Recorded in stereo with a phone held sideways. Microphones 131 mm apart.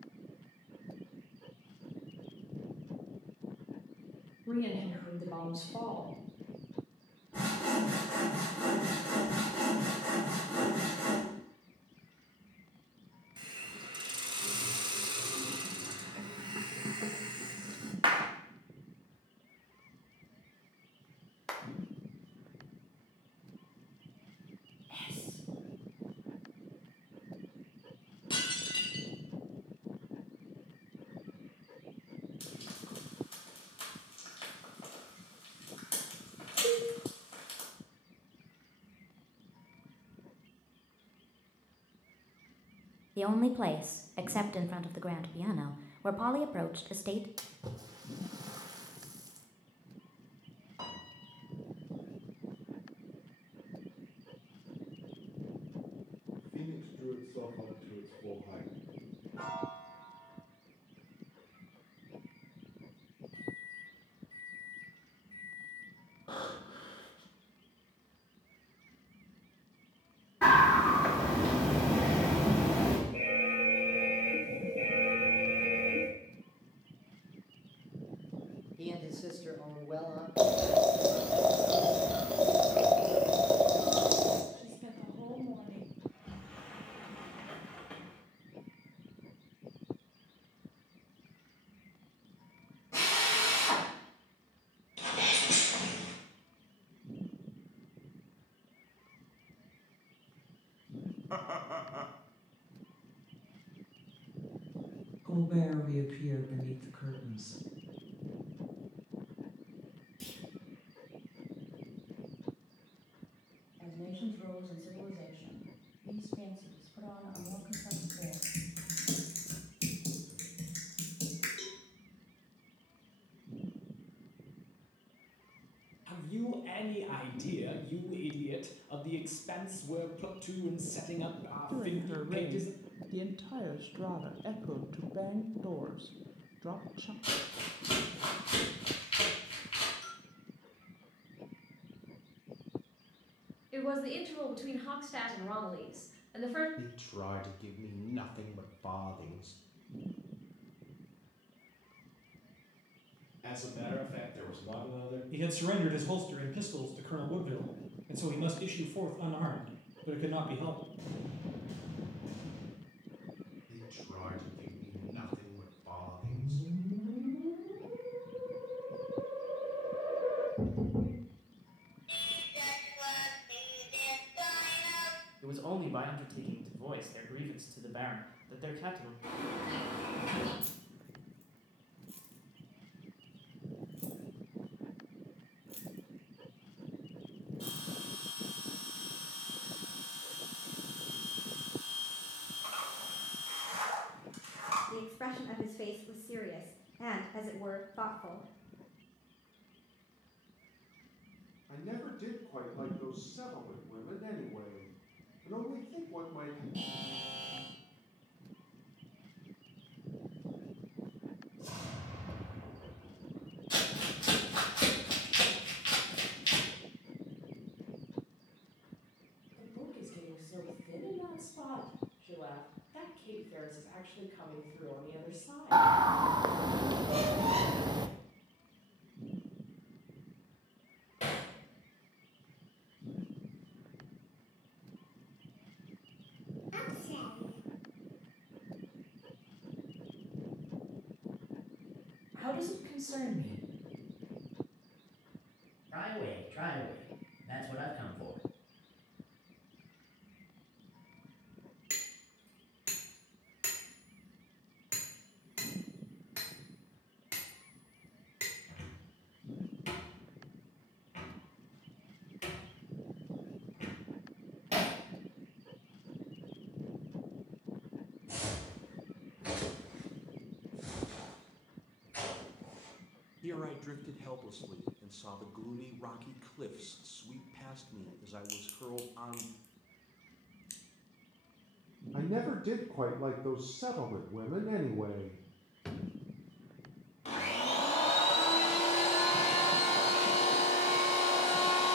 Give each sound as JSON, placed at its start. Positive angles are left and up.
{"t": 4.5, "sound": "a woman speaking", "side_deg": 20, "distance_m": 2.0}
{"t": 7.3, "sound": "sawing", "side_deg": 10, "distance_m": 2.5}
{"t": 13.4, "sound": "a hiss", "side_deg": -35, "distance_m": 0.7}
{"t": 18.0, "sound": "a clap", "side_deg": -40, "distance_m": 0.9}
{"t": 21.5, "sound": "a clap", "side_deg": 5, "distance_m": 1.2}
{"t": 24.9, "sound": "whispering", "side_deg": 10, "distance_m": 1.1}
{"t": 28.3, "sound": "dishes clattering", "side_deg": 40, "distance_m": 0.8}
{"t": 32.4, "sound": "frying", "side_deg": 45, "distance_m": 2.5}
{"t": 36.6, "sound": "a cowbell", "side_deg": -55, "distance_m": 1.1}
{"t": 43.2, "sound": "a woman speaking", "side_deg": -15, "distance_m": 0.6}
{"t": 47.4, "sound": "a splash", "side_deg": -30, "distance_m": 0.6}
{"t": 50.8, "sound": "a piano", "side_deg": -30, "distance_m": 1.4}
{"t": 56.4, "sound": "a man speaking", "side_deg": 85, "distance_m": 2.5}
{"t": 59.4, "sound": "a piano", "side_deg": 20, "distance_m": 3.0}
{"t": 63.3, "sound": "a microwave", "side_deg": 35, "distance_m": 1.4}
{"t": 66.3, "sound": "breathing", "side_deg": 35, "distance_m": 1.0}
{"t": 70.4, "sound": "a scream", "side_deg": 10, "distance_m": 3.0}
{"t": 73.1, "sound": "an alarm", "side_deg": -60, "distance_m": 1.5}
{"t": 78.8, "sound": "a man speaking", "side_deg": 0, "distance_m": 1.4}
{"t": 80.4, "sound": "boiling", "side_deg": -10, "distance_m": 0.6}
{"t": 84.5, "sound": "a woman speaking", "side_deg": -60, "distance_m": 1.4}
{"t": 86.0, "sound": "a sliding door", "side_deg": 10, "distance_m": 1.1}
{"t": 92.9, "sound": "a drill", "side_deg": 20, "distance_m": 2.5}
{"t": 95.0, "sound": "a sneeze", "side_deg": 60, "distance_m": 2.0}
{"t": 101.3, "sound": "laughter", "side_deg": -20, "distance_m": 0.8}
{"t": 105.2, "sound": "a woman speaking", "side_deg": 5, "distance_m": 2.5}
{"t": 110.2, "sound": "a clunk", "side_deg": 5, "distance_m": 1.5}
{"t": 113.8, "sound": "a woman speaking", "side_deg": 15, "distance_m": 3.0}
{"t": 117.3, "sound": "typing on a keyboard", "side_deg": 45, "distance_m": 1.2}
{"t": 121.6, "sound": "a cowbell", "side_deg": 50, "distance_m": 1.2}
{"t": 126.1, "sound": "a man speaking", "side_deg": 70, "distance_m": 1.1}
{"t": 131.7, "sound": "a woman speaking", "side_deg": -30, "distance_m": 0.6}
{"t": 137.2, "sound": "crumpling", "side_deg": 45, "distance_m": 3.0}
{"t": 140.0, "sound": "a bell", "side_deg": 30, "distance_m": 1.7}
{"t": 143.7, "sound": "a woman speaking", "side_deg": 5, "distance_m": 1.7}
{"t": 146.8, "sound": "a man speaking", "side_deg": 45, "distance_m": 0.6}
{"t": 153.4, "sound": "a man speaking", "side_deg": 75, "distance_m": 3.5}
{"t": 155.3, "sound": "a man speaking", "side_deg": -80, "distance_m": 1.3}
{"t": 161.0, "sound": "an explosion", "side_deg": 60, "distance_m": 3.0}
{"t": 163.7, "sound": "a man speaking", "side_deg": 80, "distance_m": 3.5}
{"t": 166.2, "sound": "a whoosh", "side_deg": -45, "distance_m": 1.3}
{"t": 170.6, "sound": "knocking", "side_deg": -35, "distance_m": 0.9}
{"t": 172.1, "sound": "singing", "side_deg": 35, "distance_m": 0.8}
{"t": 175.4, "sound": "a man speaking", "side_deg": -35, "distance_m": 1.2}
{"t": 179.2, "sound": "a bird", "side_deg": 85, "distance_m": 3.5}
{"t": 180.6, "sound": "keys jangling", "side_deg": -50, "distance_m": 0.8}
{"t": 187.6, "sound": "a bell", "side_deg": 50, "distance_m": 3.0}
{"t": 192.6, "sound": "a zipper", "side_deg": -50, "distance_m": 1.8}
{"t": 194.9, "sound": "a woman speaking", "side_deg": 25, "distance_m": 0.8}
{"t": 201.7, "sound": "a man speaking", "side_deg": 55, "distance_m": 1.9}
{"t": 206.7, "sound": "a buzzer", "side_deg": -75, "distance_m": 1.0}
{"t": 211.6, "sound": "an explosion", "side_deg": 75, "distance_m": 3.5}
{"t": 213.7, "sound": "crumpling", "side_deg": 35, "distance_m": 2.5}
{"t": 219.6, "sound": "a woman speaking", "side_deg": 65, "distance_m": 3.0}
{"t": 225.7, "sound": "a scream", "side_deg": -35, "distance_m": 0.6}
{"t": 227.1, "sound": "a squeak", "side_deg": -50, "distance_m": 0.7}
{"t": 231.2, "sound": "hammering", "side_deg": 65, "distance_m": 2.5}
{"t": 236.7, "sound": "a child speaking", "side_deg": 70, "distance_m": 1.1}
{"t": 242.3, "sound": "a man speaking", "side_deg": -25, "distance_m": 1.8}
{"t": 245.9, "sound": "a man speaking", "side_deg": 75, "distance_m": 3.5}
{"t": 251.9, "sound": "hammering", "side_deg": -15, "distance_m": 2.0}
{"t": 258.7, "sound": "a cupboard door", "side_deg": 65, "distance_m": 1.7}
{"t": 264.7, "sound": "hammering", "side_deg": -60, "distance_m": 1.7}
{"t": 268.3, "sound": "footsteps", "side_deg": -15, "distance_m": 2.0}
{"t": 273.4, "sound": "a man speaking", "side_deg": 5, "distance_m": 0.9}
{"t": 278.4, "sound": "a crack", "side_deg": 20, "distance_m": 0.6}
{"t": 282.1, "sound": "a man speaking", "side_deg": -45, "distance_m": 0.6}
{"t": 285.9, "sound": "a drawer", "side_deg": 5, "distance_m": 0.8}
{"t": 287.2, "sound": "a blender", "side_deg": 55, "distance_m": 1.3}